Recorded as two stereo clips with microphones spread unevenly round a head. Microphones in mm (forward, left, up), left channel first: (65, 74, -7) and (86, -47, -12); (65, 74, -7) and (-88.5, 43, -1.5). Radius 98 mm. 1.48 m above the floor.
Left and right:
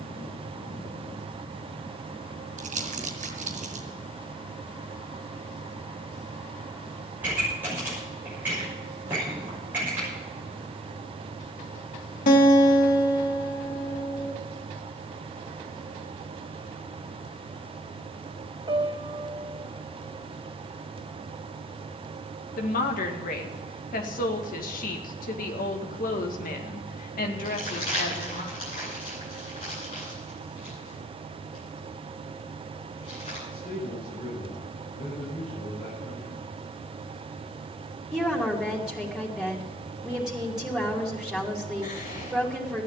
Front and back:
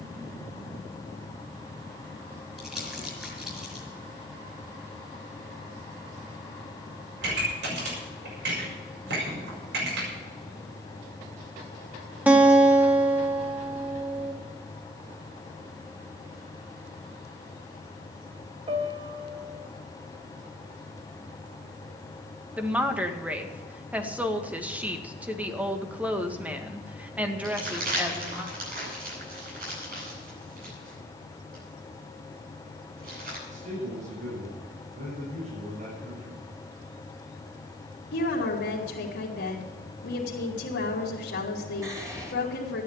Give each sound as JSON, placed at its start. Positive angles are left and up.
{"t": 2.6, "sound": "crumpling", "azimuth_deg": -85, "distance_m": 3.5}
{"t": 7.2, "sound": "a pop", "azimuth_deg": -160, "distance_m": 6.5}
{"t": 12.3, "sound": "a guitar", "azimuth_deg": 110, "distance_m": 2.5}
{"t": 18.7, "sound": "a piano", "azimuth_deg": -125, "distance_m": 0.8}
{"t": 22.6, "sound": "a woman speaking", "azimuth_deg": 110, "distance_m": 1.9}
{"t": 27.4, "sound": "crumpling", "azimuth_deg": 165, "distance_m": 9.0}
{"t": 33.5, "sound": "a man speaking", "azimuth_deg": 150, "distance_m": 7.0}
{"t": 38.1, "sound": "a woman speaking", "azimuth_deg": 5, "distance_m": 2.5}
{"t": 41.8, "sound": "whispering", "azimuth_deg": 120, "distance_m": 4.0}